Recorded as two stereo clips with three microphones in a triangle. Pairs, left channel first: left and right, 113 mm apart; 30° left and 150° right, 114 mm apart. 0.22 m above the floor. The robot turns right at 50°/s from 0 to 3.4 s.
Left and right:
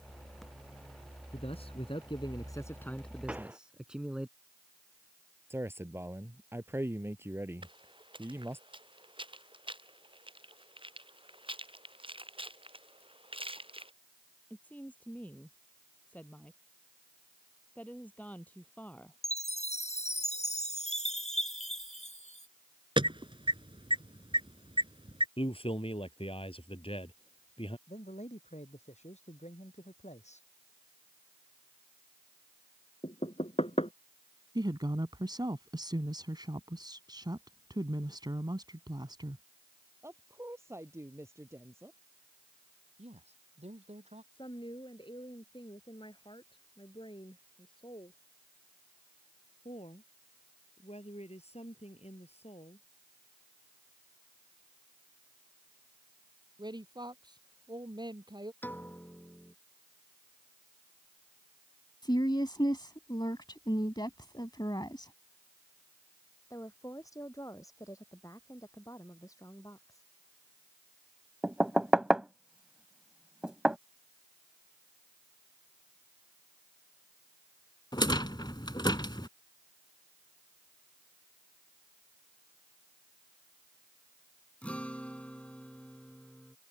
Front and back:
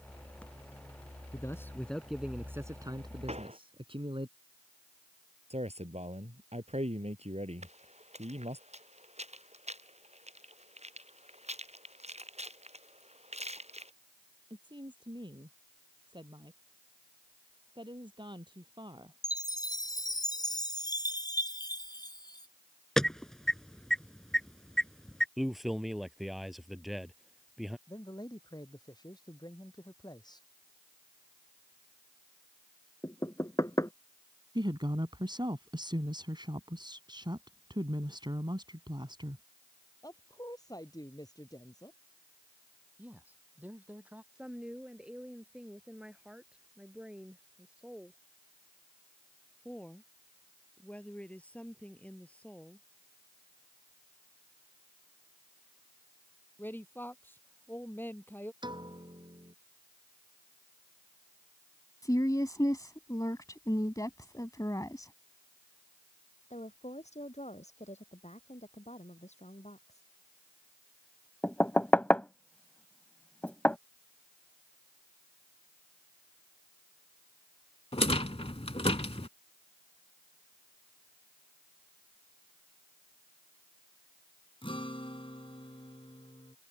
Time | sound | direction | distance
1.3 | a man speaking | 85° left | ?
3.3 | a pop | 170° right | ?
5.5 | a man speaking | 160° right | ?
7.6 | footsteps | 135° right | ?
14.5 | a woman speaking | 165° left | ?
19.2 | a chime | 85° left | ?
23.0 | an alarm | 55° right | ?
25.4 | a man speaking | 120° left | ?
27.9 | a man speaking | 85° left | ?
33.0 | knocking | 85° left | ?
34.5 | a woman speaking | 125° right | ?
40.0 | a woman speaking | 25° right | ?
43.0 | a man speaking | 75° right | ?
44.3 | a woman speaking | 130° left | ?
49.6 | a woman speaking | 110° left | ?
56.6 | a woman speaking | 40° right | ?
58.6 | a piano | 165° left | ?
62.0 | a woman speaking | 70° left | ?
66.5 | a woman speaking | 30° left | ?
71.4 | knocking | 20° right | ?
77.9 | a rattle | 45° left | ?
84.6 | a guitar | 10° left | ?